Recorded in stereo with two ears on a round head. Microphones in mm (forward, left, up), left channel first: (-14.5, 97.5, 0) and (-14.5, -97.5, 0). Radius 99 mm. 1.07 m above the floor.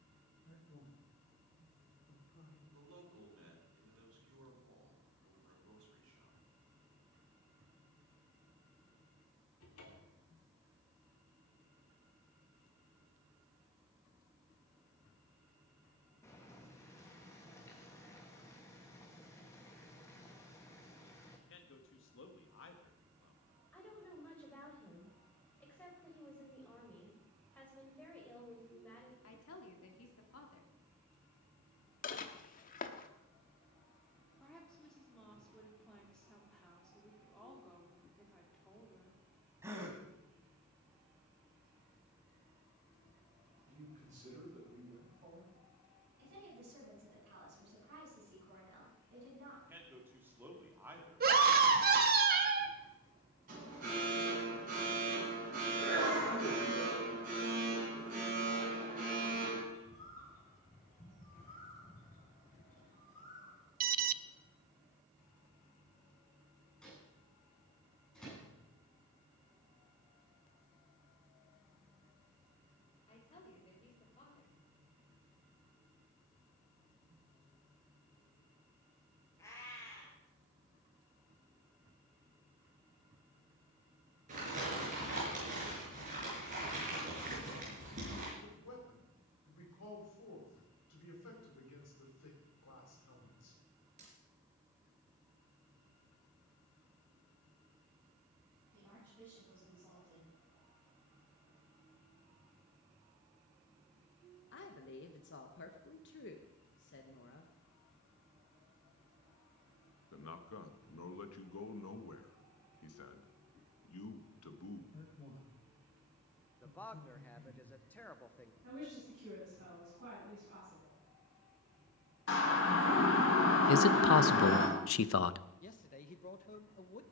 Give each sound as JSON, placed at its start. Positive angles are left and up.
{"t": 0.5, "sound": "a man speaking", "side_deg": 50, "distance_m": 4.0}
{"t": 2.7, "sound": "a man speaking", "side_deg": -80, "distance_m": 4.5}
{"t": 9.6, "sound": "a cupboard door", "side_deg": 80, "distance_m": 3.5}
{"t": 16.2, "sound": "boiling", "side_deg": 15, "distance_m": 1.8}
{"t": 21.5, "sound": "a man speaking", "side_deg": 65, "distance_m": 1.3}
{"t": 23.7, "sound": "a woman speaking", "side_deg": 5, "distance_m": 4.5}
{"t": 29.2, "sound": "a woman speaking", "side_deg": 80, "distance_m": 2.5}
{"t": 32.0, "sound": "dishes clattering", "side_deg": 40, "distance_m": 1.2}
{"t": 34.4, "sound": "a woman speaking", "side_deg": 5, "distance_m": 2.0}
{"t": 39.6, "sound": "a gasp", "side_deg": -10, "distance_m": 1.8}
{"t": 43.7, "sound": "a man speaking", "side_deg": -35, "distance_m": 7.5}
{"t": 46.2, "sound": "a woman speaking", "side_deg": -50, "distance_m": 8.0}
{"t": 49.7, "sound": "a man speaking", "side_deg": -10, "distance_m": 3.0}
{"t": 51.2, "sound": "a scream", "side_deg": -45, "distance_m": 2.0}
{"t": 53.5, "sound": "an alarm", "side_deg": -40, "distance_m": 9.5}
{"t": 59.7, "sound": "a bird", "side_deg": 40, "distance_m": 5.0}
{"t": 63.8, "sound": "an alarm", "side_deg": -40, "distance_m": 0.5}
{"t": 66.8, "sound": "a microwave", "side_deg": 0, "distance_m": 8.0}
{"t": 73.1, "sound": "a woman speaking", "side_deg": 25, "distance_m": 4.5}
{"t": 79.4, "sound": "a cat meowing", "side_deg": 15, "distance_m": 3.0}
{"t": 84.3, "sound": "crumpling", "side_deg": -35, "distance_m": 6.0}
{"t": 88.4, "sound": "a man speaking", "side_deg": 85, "distance_m": 4.0}
{"t": 94.0, "sound": "a dropped coin", "side_deg": -30, "distance_m": 4.5}
{"t": 98.7, "sound": "a woman speaking", "side_deg": -10, "distance_m": 8.5}
{"t": 104.5, "sound": "a woman speaking", "side_deg": 55, "distance_m": 1.1}
{"t": 110.1, "sound": "a man speaking", "side_deg": 75, "distance_m": 1.3}
{"t": 114.9, "sound": "a man speaking", "side_deg": 35, "distance_m": 4.5}
{"t": 116.6, "sound": "a man speaking", "side_deg": 10, "distance_m": 0.8}
{"t": 118.6, "sound": "a woman speaking", "side_deg": -45, "distance_m": 7.0}
{"t": 122.3, "sound": "a siren", "side_deg": 55, "distance_m": 2.5}
{"t": 123.7, "sound": "a man speaking", "side_deg": 65, "distance_m": 0.6}
{"t": 125.6, "sound": "a man speaking", "side_deg": 40, "distance_m": 0.9}